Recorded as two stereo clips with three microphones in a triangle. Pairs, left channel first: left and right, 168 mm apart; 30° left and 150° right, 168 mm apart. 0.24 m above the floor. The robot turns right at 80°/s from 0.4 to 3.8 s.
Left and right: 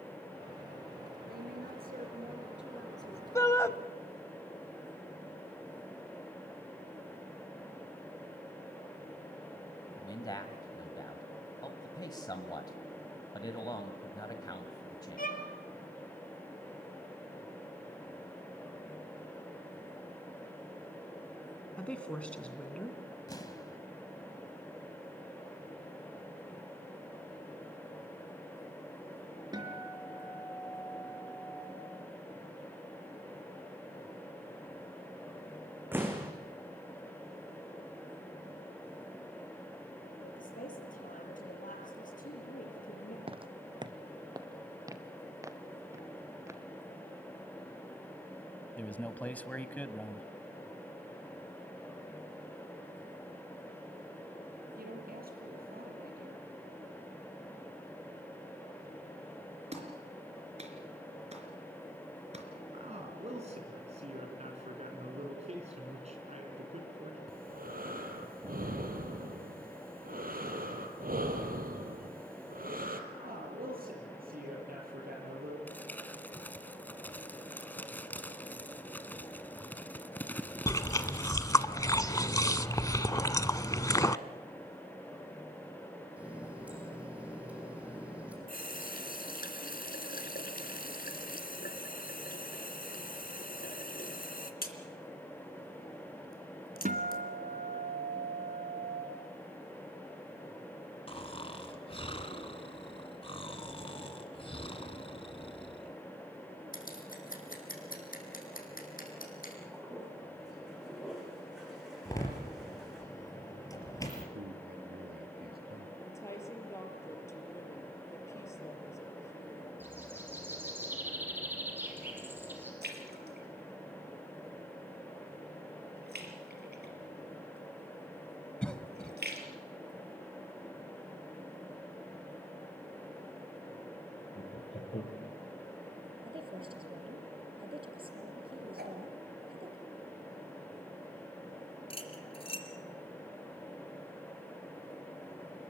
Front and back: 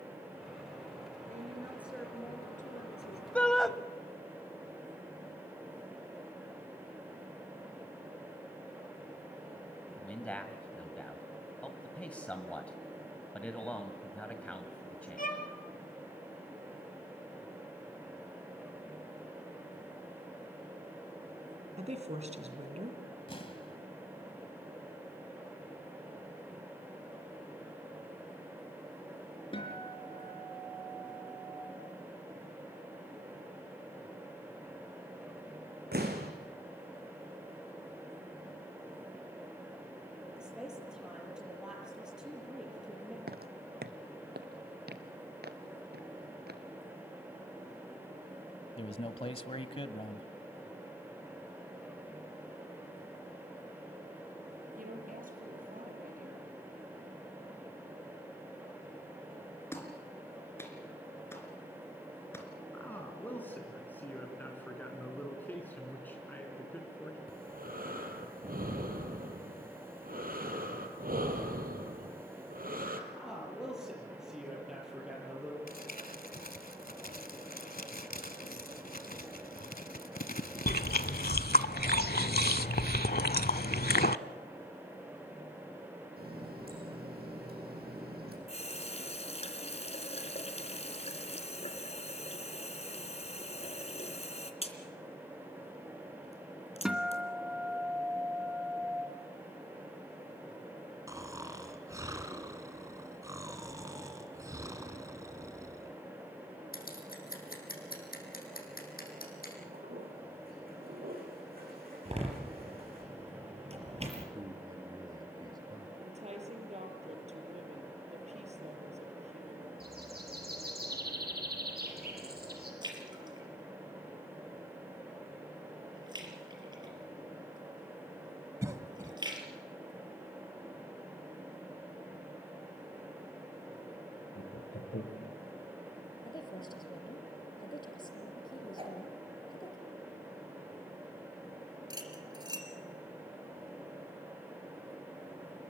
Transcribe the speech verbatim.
Philip! Wind act, no doubt, helped the pace somewhat, but it alone could not account for the change. Had they forced his window? There was no place where he could run. You don't ask for your friend, my dear. Ah, Wilson, I see you have not forgotten a little case in which I had the good fortune. Ah, Wilson, I see you have not forgotten a little. Had they forced his window? Had they took a slam the key to his door? Had they...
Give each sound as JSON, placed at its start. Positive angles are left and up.
{"t": 1.2, "sound": "a woman speaking", "azimuth_deg": -115, "distance_m": 5.0}
{"t": 3.4, "sound": "a shout", "azimuth_deg": 95, "distance_m": 0.9}
{"t": 10.0, "sound": "a man speaking", "azimuth_deg": 100, "distance_m": 1.6}
{"t": 15.2, "sound": "a violin", "azimuth_deg": 60, "distance_m": 3.5}
{"t": 21.8, "sound": "a woman speaking", "azimuth_deg": 170, "distance_m": 3.0}
{"t": 23.3, "sound": "an explosion", "azimuth_deg": 45, "distance_m": 1.5}
{"t": 29.5, "sound": "a guitar", "azimuth_deg": -25, "distance_m": 4.5}
{"t": 35.9, "sound": "an explosion", "azimuth_deg": -170, "distance_m": 4.0}
{"t": 40.2, "sound": "a woman speaking", "azimuth_deg": 125, "distance_m": 7.0}
{"t": 43.3, "sound": "footsteps", "azimuth_deg": -145, "distance_m": 0.5}
{"t": 48.8, "sound": "a man speaking", "azimuth_deg": 15, "distance_m": 1.2}
{"t": 54.8, "sound": "a woman speaking", "azimuth_deg": -115, "distance_m": 6.5}
{"t": 59.7, "sound": "a clap", "azimuth_deg": -45, "distance_m": 4.0}
{"t": 62.7, "sound": "a man speaking", "azimuth_deg": -50, "distance_m": 3.5}
{"t": 67.3, "sound": "breathing", "azimuth_deg": -120, "distance_m": 3.0}
{"t": 73.1, "sound": "a man speaking", "azimuth_deg": -65, "distance_m": 8.0}
{"t": 75.7, "sound": "crumpling", "azimuth_deg": 10, "distance_m": 1.2}
{"t": 80.7, "sound": "chewing", "azimuth_deg": 25, "distance_m": 0.8}
{"t": 86.2, "sound": "a running tap", "azimuth_deg": -170, "distance_m": 8.0}
{"t": 88.5, "sound": "a running tap", "azimuth_deg": 75, "distance_m": 2.0}
{"t": 94.6, "sound": "a crack", "azimuth_deg": 75, "distance_m": 3.5}
{"t": 96.8, "sound": "a guitar", "azimuth_deg": -65, "distance_m": 1.3}
{"t": 101.1, "sound": "snoring", "azimuth_deg": 140, "distance_m": 2.0}
{"t": 106.7, "sound": "scissors", "azimuth_deg": 60, "distance_m": 5.0}
{"t": 109.7, "sound": "a toilet flushing", "azimuth_deg": -175, "distance_m": 6.5}
{"t": 112.0, "sound": "a door slam", "azimuth_deg": 160, "distance_m": 5.0}
{"t": 114.3, "sound": "a man speaking", "azimuth_deg": -85, "distance_m": 4.5}
{"t": 116.0, "sound": "a woman speaking", "azimuth_deg": 165, "distance_m": 4.5}
{"t": 119.8, "sound": "a bird", "azimuth_deg": -170, "distance_m": 4.0}
{"t": 122.8, "sound": "a splash", "azimuth_deg": -85, "distance_m": 4.5}
{"t": 128.6, "sound": "a cough", "azimuth_deg": 165, "distance_m": 1.1}
{"t": 134.3, "sound": "laughter", "azimuth_deg": 40, "distance_m": 4.5}
{"t": 136.2, "sound": "a woman speaking", "azimuth_deg": -35, "distance_m": 4.0}
{"t": 138.8, "sound": "a whoosh", "azimuth_deg": -95, "distance_m": 4.0}
{"t": 141.9, "sound": "cutlery clinking", "azimuth_deg": 145, "distance_m": 3.0}